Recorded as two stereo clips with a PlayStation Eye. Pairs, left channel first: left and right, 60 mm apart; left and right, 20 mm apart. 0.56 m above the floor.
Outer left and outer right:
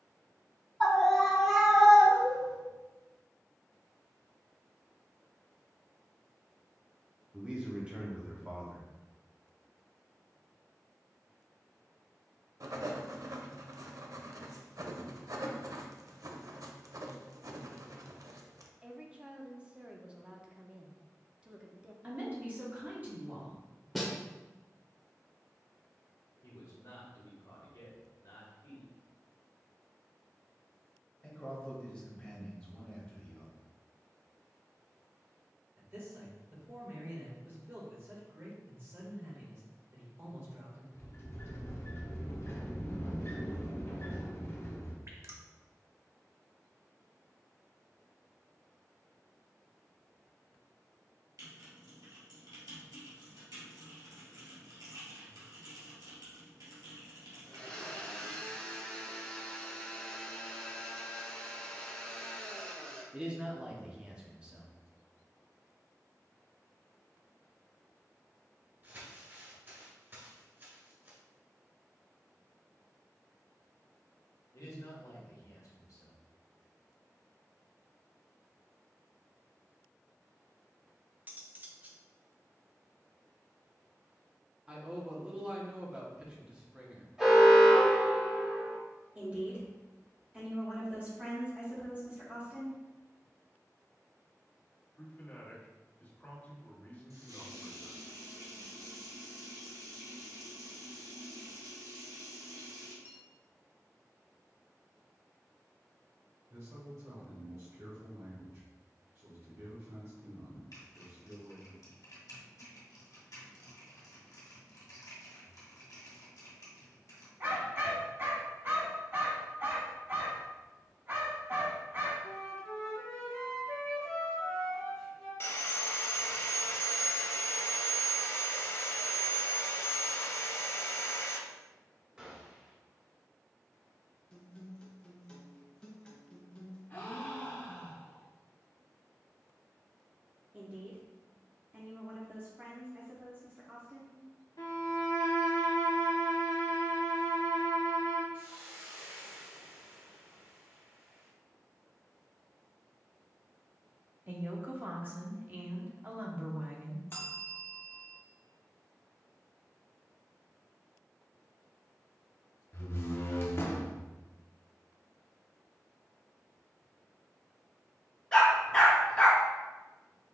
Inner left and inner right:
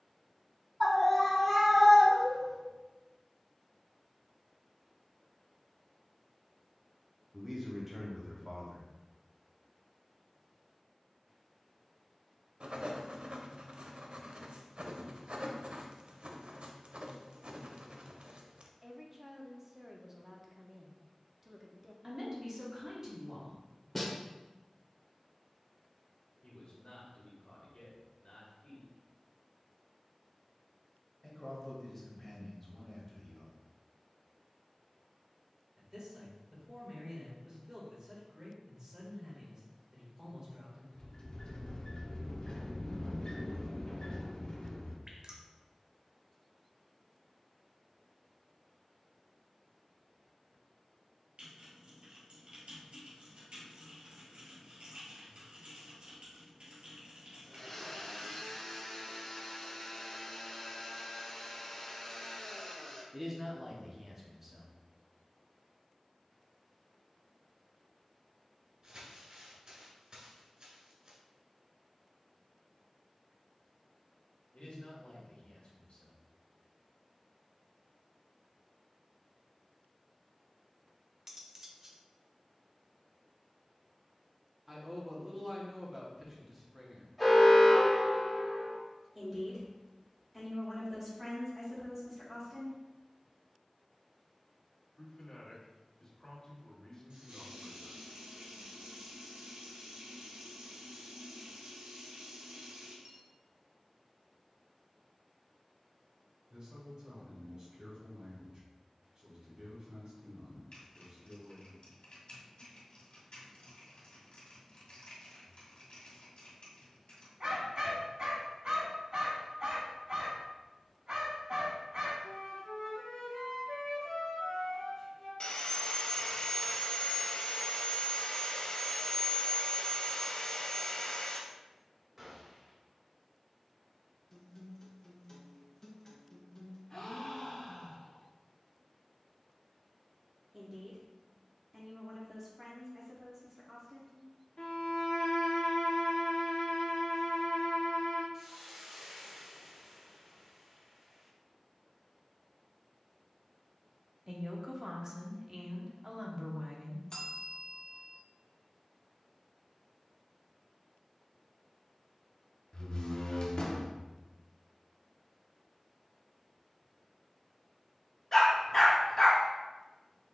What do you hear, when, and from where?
0.8 s a scream: 10° left (ahead or behind), 0.7 m; by 2.6 s 10° right (ahead or behind), 1.3 m
7.3 s a man speaking: 20° right (ahead or behind), 0.7 m
12.6 s writing: 65° right (ahead or behind), 0.6 m
18.8 s a woman speaking: 20° right (ahead or behind), 0.6 m
22.0 s a woman speaking: 30° right (ahead or behind), 1.4 m
23.9 s a snare drum: 5° left (ahead or behind), 1.1 m
26.4 s a man speaking: 70° left (ahead or behind), 1.6 m
31.2 s a man speaking: 15° left (ahead or behind), 1.4 m
35.8 s a man speaking: 40° right (ahead or behind), 1.7 m
40.9 s a sliding door: 45° left (ahead or behind), 0.8 m
45.1 s dripping: 50° right (ahead or behind), 0.7 m
51.4 s typing on a keyboard: 75° right (ahead or behind), 2 m
57.5 s a blender: 20° left (ahead or behind), 1.0 m
63.1 s a man speaking: 20° right (ahead or behind), 0.7 m
68.8 s crumpling: 40° right (ahead or behind), 1.5 m
74.5 s a man speaking: 65° left (ahead or behind), 1.4 m
81.3 s cutlery clinking: 30° right (ahead or behind), 0.5 m
84.7 s a man speaking: 20° right (ahead or behind), 0.9 m
87.2 s an alarm: 10° right (ahead or behind), 1.8 m
89.2 s a woman speaking: 25° right (ahead or behind), 1.8 m
95.0 s a man speaking: 25° left (ahead or behind), 1.9 m
97.1 s a running tap: 75° right (ahead or behind), 1.1 m
103.0 s a bell: 30° right (ahead or behind), 0.9 m
106.5 s a man speaking: 60° right (ahead or behind), 1.6 m
110.7 s typing on a keyboard: 75° left (ahead or behind), 1.8 m
117.4 s a dog barking: 40° right (ahead or behind), 1.0 m
122.2 s a flute: 10° left (ahead or behind), 1.6 m
125.4 s sawing: 45° left (ahead or behind), 0.5 m
132.2 s a gunshot: 20° right (ahead or behind), 1.0 m
134.3 s a guitar: 15° left (ahead or behind), 1.5 m
136.9 s a gasp: 35° left (ahead or behind), 1.1 m
140.5 s a woman speaking: 30° right (ahead or behind), 0.8 m
144.6 s a violin: 75° left (ahead or behind), 1.4 m
148.3 s a hiss: 35° right (ahead or behind), 1.2 m
154.3 s a woman speaking: 30° right (ahead or behind), 0.7 m
157.1 s a bell: 35° left (ahead or behind), 1.1 m
162.7 s a door slam: 45° left (ahead or behind), 0.6 m
168.3 s a dog barking: 15° left (ahead or behind), 1.7 m